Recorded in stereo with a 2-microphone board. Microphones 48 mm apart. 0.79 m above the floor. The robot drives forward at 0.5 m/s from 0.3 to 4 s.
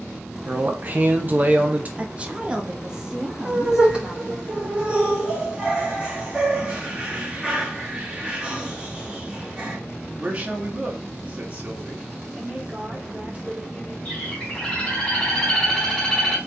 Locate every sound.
0.5 s a man speaking: 30° right (ahead or behind), 0.9 m
2.0 s a woman speaking: 25° right (ahead or behind), 0.5 m; by 4.5 s 10° right (ahead or behind), 1.3 m
3.5 s laughter: 20° right (ahead or behind), 2.0 m
10.2 s a man speaking: 25° right (ahead or behind), 1.8 m
12.3 s a woman speaking: 25° right (ahead or behind), 2 m
14.1 s a bird: 15° left (ahead or behind), 2 m